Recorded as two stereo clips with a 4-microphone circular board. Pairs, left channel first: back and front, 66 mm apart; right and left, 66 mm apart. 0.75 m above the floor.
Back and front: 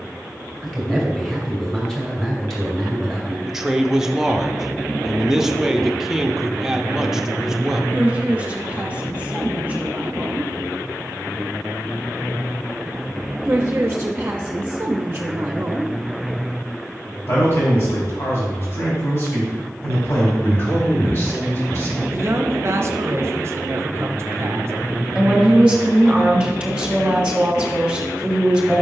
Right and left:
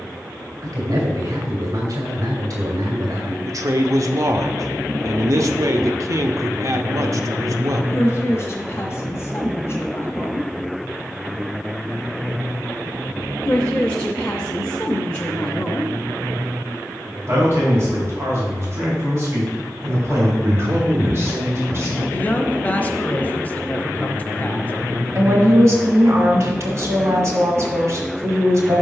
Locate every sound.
0.6 s a man speaking: 95° left, 2 m
3.5 s a man speaking: 80° left, 0.6 m
7.9 s a woman speaking: 60° right, 1.0 m
13.4 s a woman speaking: 40° right, 0.6 m
17.3 s a man speaking: 140° left, 3 m
20.4 s a man speaking: 130° left, 2.5 m
22.1 s a man speaking: 30° right, 0.7 m
25.1 s a woman speaking: 75° left, 1.5 m